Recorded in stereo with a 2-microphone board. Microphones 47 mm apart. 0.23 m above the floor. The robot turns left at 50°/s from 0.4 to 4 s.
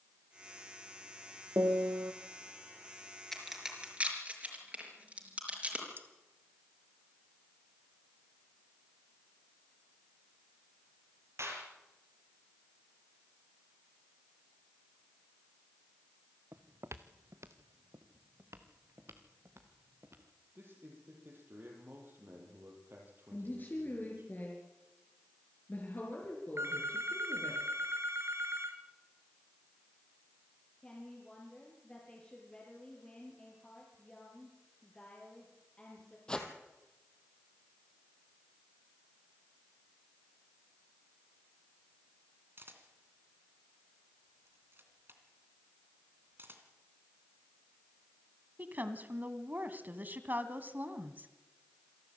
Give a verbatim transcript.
This is the history of most men who have passed And did she twenty-eight really years. say, but how wonderful of her to think of it? Can we wonder that they should readily win a heart young, guileless, and pathetic? He comes from the worst of the Chicago slums.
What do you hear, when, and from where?
1.6 s a piano: 65° right (ahead or behind), 1.5 m; by 2.1 s 85° right, 1.5 m
3.3 s a crack: 5° left (ahead or behind), 4.5 m; by 5.9 s 30° right (ahead or behind), 4.5 m
6.0 s cutlery clinking: 50° right (ahead or behind), 1.2 m
11.4 s a clap: 75° right (ahead or behind), 5.5 m
16.5 s footsteps: 60° right (ahead or behind), 1.1 m; by 20.3 s 65° right (ahead or behind), 3.5 m
20.6 s a man speaking: 50° right (ahead or behind), 6 m
23.3 s a woman speaking: 40° left (ahead or behind), 4.5 m
26.6 s a phone ringing: 70° right (ahead or behind), 1.9 m
30.8 s a woman speaking: 20° left (ahead or behind), 4.5 m
36.3 s a whoosh: 20° left (ahead or behind), 2.5 m
42.6 s a camera shutter: 55° right (ahead or behind), 2.5 m
48.6 s a woman speaking: 40° right (ahead or behind), 1.6 m